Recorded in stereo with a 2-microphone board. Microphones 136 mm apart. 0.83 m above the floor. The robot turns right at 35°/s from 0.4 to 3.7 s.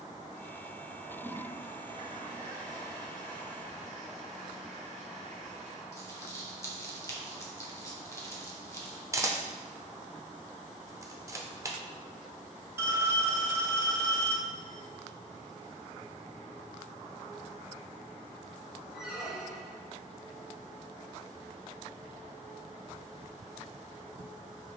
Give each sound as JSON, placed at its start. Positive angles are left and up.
{"t": 1.1, "sound": "a toilet flushing", "azimuth_deg": -160, "distance_m": 2.0}
{"t": 5.9, "sound": "crumpling", "side_deg": 20, "distance_m": 0.9}
{"t": 9.1, "sound": "a camera shutter", "side_deg": -25, "distance_m": 0.5}
{"t": 12.8, "sound": "a phone ringing", "side_deg": -20, "distance_m": 0.7}
{"t": 18.9, "sound": "a squeak", "side_deg": -5, "distance_m": 0.8}